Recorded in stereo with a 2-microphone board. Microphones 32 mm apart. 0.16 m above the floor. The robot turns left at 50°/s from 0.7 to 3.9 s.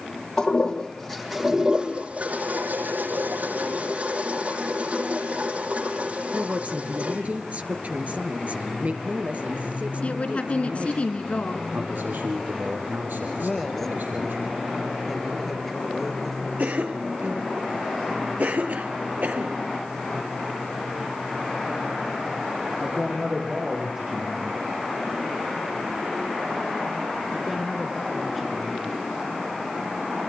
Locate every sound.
0.4 s a toilet flushing: 30° left (ahead or behind), 7.5 m; by 7.2 s 50° right (ahead or behind), 7.5 m
6.3 s a woman speaking: 50° right (ahead or behind), 2.5 m
10.0 s a woman speaking: 40° left (ahead or behind), 2 m
11.7 s a man speaking: 75° right (ahead or behind), 5 m
13.4 s a woman speaking: 10° left (ahead or behind), 2.5 m
16.6 s a cough: 55° right (ahead or behind), 3 m
22.8 s a man speaking: 15° right (ahead or behind), 6.5 m
27.3 s a man speaking: 5° right (ahead or behind), 2.5 m